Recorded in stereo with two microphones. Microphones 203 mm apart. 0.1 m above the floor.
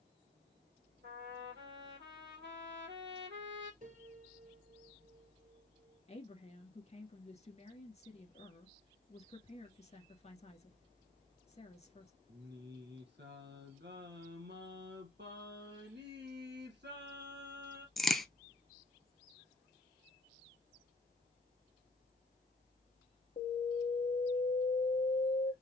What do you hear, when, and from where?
1.0 s a trumpet: 60° right (ahead or behind), 3.5 m
3.8 s a piano: 40° right (ahead or behind), 3.5 m
6.1 s a woman speaking: 30° left (ahead or behind), 1.6 m
12.3 s singing: 60° right (ahead or behind), 1.4 m
18.0 s a crack: centre (ahead or behind), 0.7 m
23.4 s an alarm: 35° left (ahead or behind), 1.6 m